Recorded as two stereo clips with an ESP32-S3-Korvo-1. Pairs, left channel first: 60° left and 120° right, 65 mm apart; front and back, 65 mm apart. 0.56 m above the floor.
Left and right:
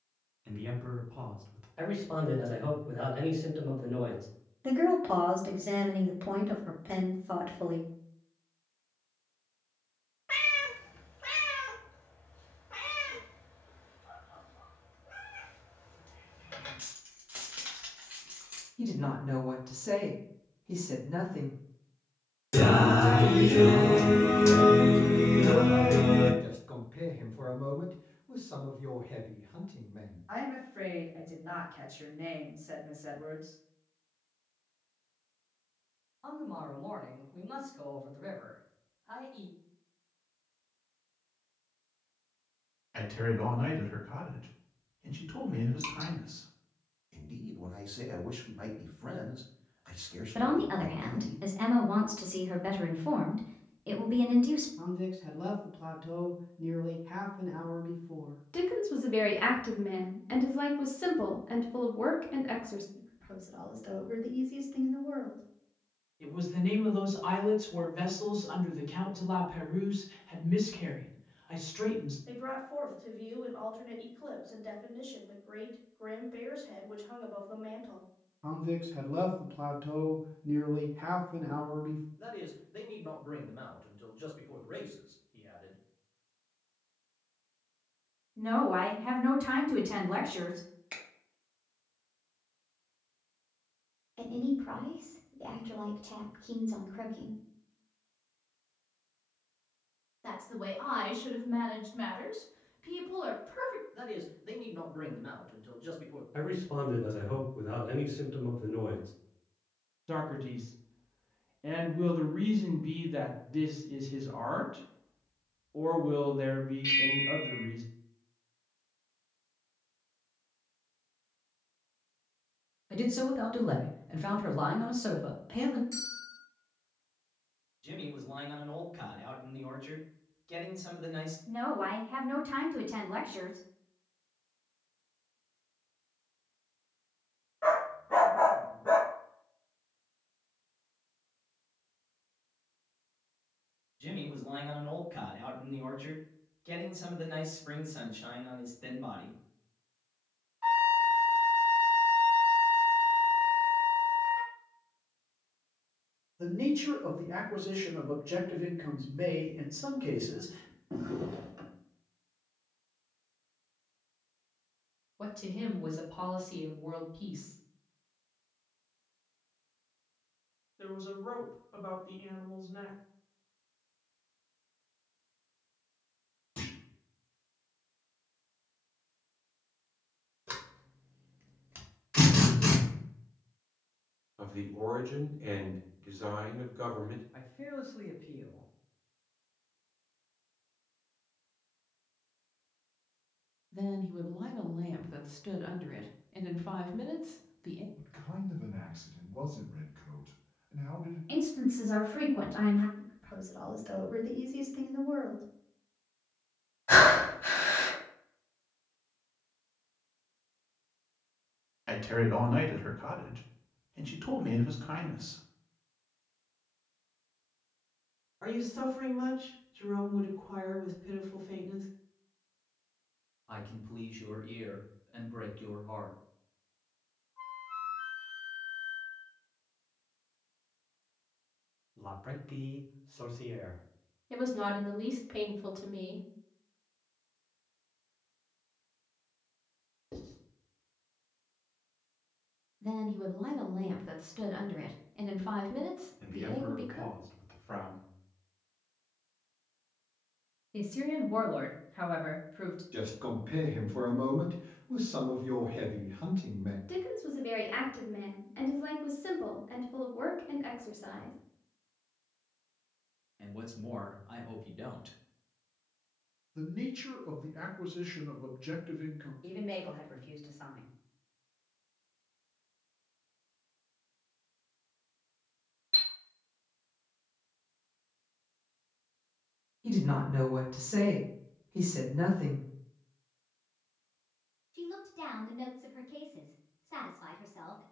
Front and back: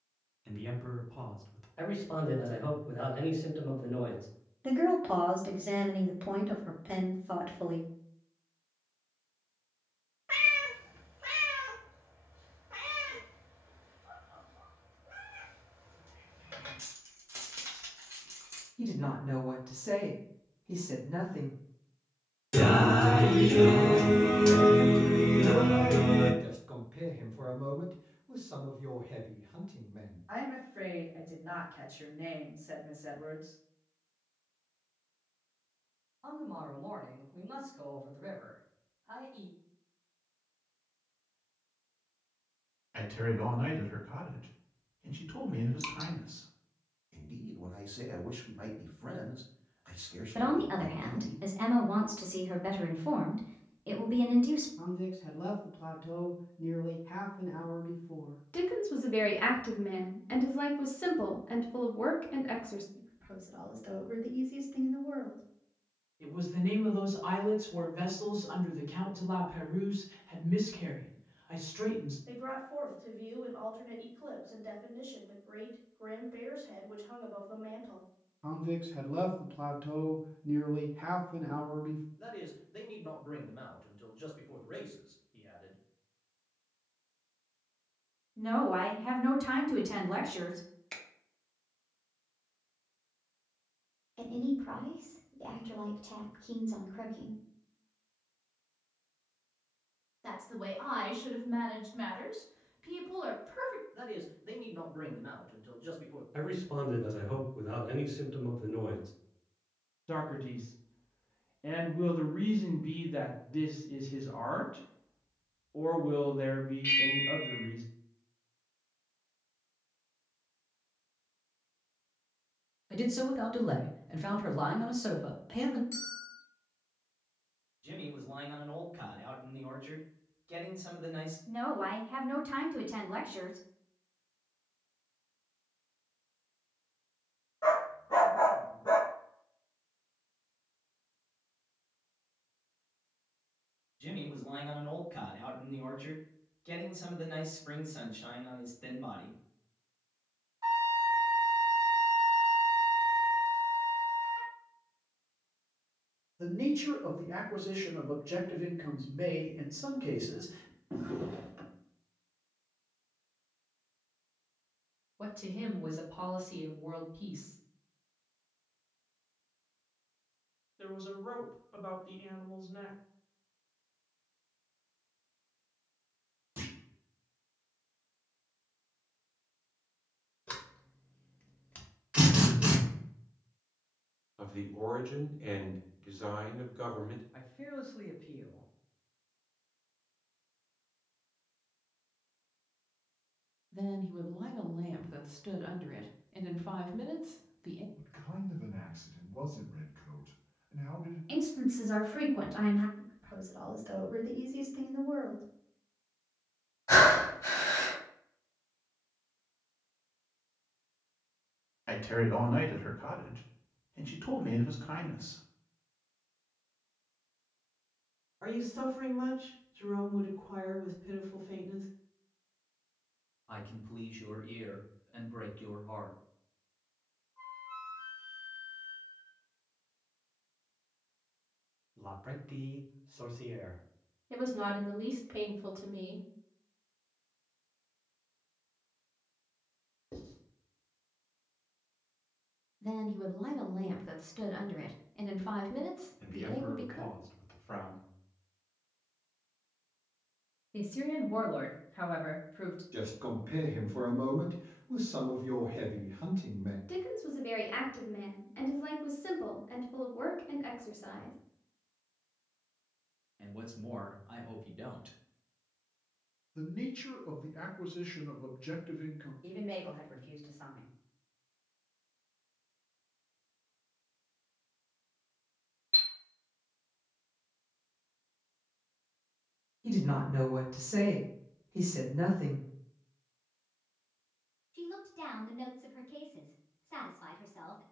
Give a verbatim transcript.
And the Emperor paused with I responded, as I hoped, without any symptom of the noise. The girl paused, examining the point of her pen thoughtfully. He did not know what to say. He said nothing. Just compare him for a moment with some of your heavy hunting men. I am afraid I did not catch your name, said Miss Edwards. On the morrow morning, we must go over the river. I eat. I tarried all night at her cottage, and she told me of his kindness. Indeed, when I say I wish we might be friends, I scarcely But on the other hand, money. as Emma wants to see her better informed, it will be an inducement. Convicts had left the plateau nearly half an hour before. Dickens was a very active man, and his life was simple and full of work and exercise. You propose it all as though it were the easiest thing in the world. It was the name of those islets where vessels under the Count de la Pérouse had miscarried. I straightened. They brought forth to view in alternate eclipse and definition the great, grim bear's head which hung above the mantle. Convicts had left the plateau nearly half an hour before. That is, they need not bring them out until just before the races, he added. No, I have no time to attend lectures. At any price? The actor-like tapped Keen's on croaking. That's the way I should have managed matters. People are perfect. That is, they need not bring them out until just before. I responded, as I hoped, without any symptom of the noise. Socrates, and will the reason be that this is his art? Or will there be any other reason? I did so without delay, and found her lying on a sofa, pale and... Jimmy was lying on an old cot out in the orchard, getting some of the nice... No, I have no time to attend lectures. Jimmy was lying on an old cot out in the orchard, getting some of the nice spring sunshine on his thin body. The nature of the acquisition of objective incomes may, in some cases... What to him was a policy of world peace. There was a rope about the animal's neck. Of the origin and design of government. I fearlessly appeal. Then he would light a lamp that stood under it, and in five minutes, the... What kind of an accident was it, Redcoat? And how did it... Instances are frequent. I am happy to propose it all as though it were the easiest thing in the world. I tarried all night at her cottage, and she told me of his kindness. Are you suffering much? Jerome would inquire with pitiful faintness. I can please your ear and break your heart. L'apprenti sorcière. It was not in the least painful to me. Then he would light a lamp that stood under it, and in five minutes, and the, the egg would become... paused with a frown. The Assyrian warlord, however, proved... Just compare him for a moment with some of your heavy hunting men. Dickens was a very active man, and his life was simple and full of work and exercise. And what's more, I hope you don't. The nature of the acquisition of objective income... Even Mabel had refused to sign. He did not know what to say. He said nothing. She looked down the notes of her cases, satisfied herself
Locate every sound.
0.5 s a man speaking: 85° right, 0.7 m
1.8 s a man speaking: 35° right, 1.4 m
4.6 s a woman speaking: 140° right, 0.8 m
10.3 s a cat meowing: 125° left, 0.6 m
16.8 s keys jangling: 175° right, 0.6 m
18.8 s a woman speaking: 170° left, 1.1 m
22.5 s singing: 75° left, 0.9 m
26.4 s a man speaking: 110° left, 0.9 m
30.3 s a woman speaking: 145° right, 1.7 m
36.2 s a man speaking: 145° left, 1.7 m
42.9 s a man speaking: 135° left, 1.4 m
45.8 s dripping: 85° right, 0.6 m
47.1 s a man speaking: 175° left, 0.8 m
50.4 s a woman speaking: 160° right, 0.7 m
54.8 s a man speaking: 40° right, 1.3 m
58.5 s a woman speaking: 25° left, 0.6 m
62.9 s a woman speaking: 130° left, 1.5 m
66.2 s a woman speaking: 135° left, 1.2 m
72.3 s a woman speaking: 145° left, 1.5 m
78.4 s a man speaking: 140° right, 0.7 m
82.2 s a man speaking: 55° left, 1.1 m
88.4 s a woman speaking: 95° right, 1.3 m
90.9 s a finger snap: 75° right, 0.6 m
94.2 s a woman speaking: 45° left, 1.3 m
100.2 s a woman speaking: 105° left, 1.2 m
103.9 s a man speaking: 145° left, 1.8 m
106.3 s a man speaking: 105° left, 1.0 m
110.1 s a man speaking: 35° right, 0.7 m
116.8 s a bell: 50° left, 1.1 m
122.9 s a man speaking: 80° left, 0.7 m
125.9 s a bell: 35° left, 1.3 m
127.8 s a man speaking: 135° left, 1.5 m
131.5 s a woman speaking: 150° right, 0.6 m
137.6 s a dog barking: straight ahead, 0.9 m
144.0 s a man speaking: 30° left, 1.5 m
150.6 s a trumpet: 175° left, 1.0 m
156.4 s a man speaking: 155° right, 1.3 m
160.9 s a drawer: 130° right, 0.7 m
165.2 s a woman speaking: 135° left, 1.3 m
170.8 s a woman speaking: 80° left, 1.1 m
176.6 s a clunk: 125° left, 0.8 m
180.5 s a sliding door: 65° right, 0.5 m
182.1 s a drill: 125° left, 1.4 m
184.4 s a man speaking: 115° right, 0.9 m
187.3 s a man speaking: 50° left, 0.7 m
193.7 s a woman speaking: 125° left, 0.6 m
197.9 s a man speaking: straight behind, 1.5 m
201.3 s a woman speaking: 95° left, 1.2 m
203.0 s a woman speaking: 145° left, 1.4 m
206.9 s breathing: 10° left, 1.0 m
211.9 s a man speaking: 30° right, 0.8 m
218.4 s a woman speaking: 155° left, 1.5 m
223.5 s a man speaking: 20° left, 0.8 m
227.4 s a flute: 45° left, 1.2 m
232.0 s a man speaking: 125° left, 0.9 m
234.3 s a woman speaking: 145° left, 0.9 m
240.1 s writing: 35° right, 1.1 m
242.8 s a woman speaking: 75° right, 0.6 m
246.2 s a man speaking: 25° left, 1.2 m
250.7 s a woman speaking: 5° left, 0.8 m
252.9 s a man speaking: 170° right, 1.0 m
256.9 s a woman speaking: 30° left, 0.9 m
263.4 s a man speaking: straight behind, 0.6 m
266.6 s a man speaking: 55° right, 0.7 m
269.4 s a woman speaking: 150° left, 1.5 m
275.9 s a chime: 145° right, 1.6 m
279.8 s a woman speaking: 170° right, 1.4 m
284.7 s a woman speaking: 50° left, 1.3 m